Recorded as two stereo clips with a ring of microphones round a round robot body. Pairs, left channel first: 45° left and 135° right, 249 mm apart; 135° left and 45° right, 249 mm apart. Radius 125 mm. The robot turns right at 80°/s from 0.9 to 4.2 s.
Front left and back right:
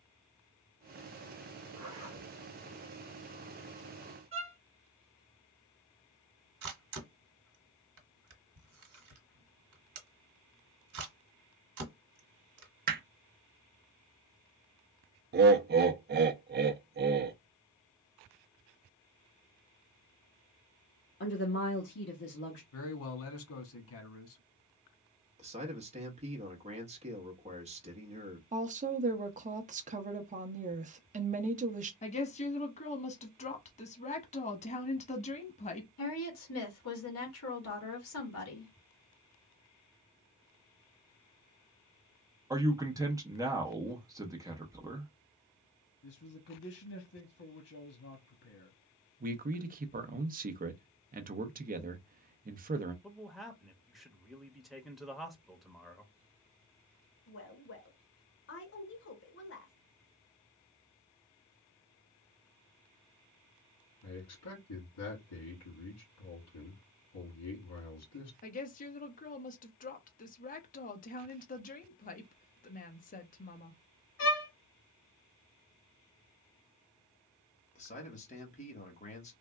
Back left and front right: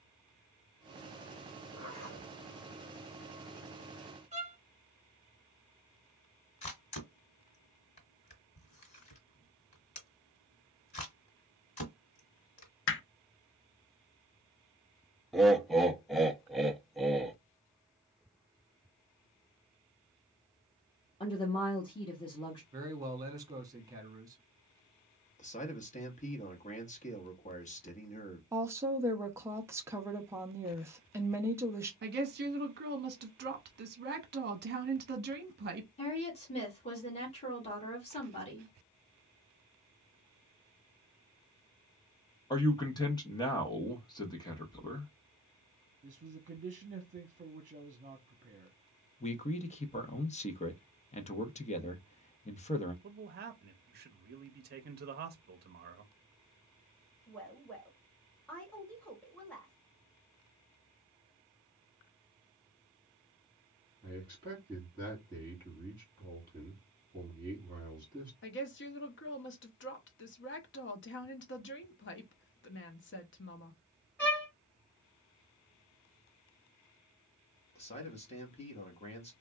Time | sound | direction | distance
1.7 | a zipper | 125° right | 1.9 m
4.3 | a violin | 90° right | 1.1 m
6.6 | a camera shutter | 160° right | 1.3 m
12.9 | hammering | 170° left | 0.6 m
15.3 | laughter | 135° right | 0.5 m
21.2 | a woman speaking | 70° left | 1.0 m
22.7 | a man speaking | 30° left | 1.2 m
25.4 | a man speaking | 175° left | 1.1 m
28.5 | a woman speaking | 115° right | 0.7 m
32.0 | a woman speaking | 10° right | 0.9 m
36.0 | a woman speaking | 70° left | 1.9 m
42.5 | a man speaking | 175° left | 0.8 m
46.0 | a man speaking | 15° left | 0.9 m
49.2 | a man speaking | 175° right | 0.6 m
53.0 | a man speaking | 45° right | 0.8 m
57.3 | a woman speaking | 50° left | 1.3 m
64.0 | a man speaking | 50° left | 2 m
68.4 | a woman speaking | 100° left | 0.8 m
74.2 | a violin | 50° left | 2.5 m
77.8 | a man speaking | 85° left | 1.3 m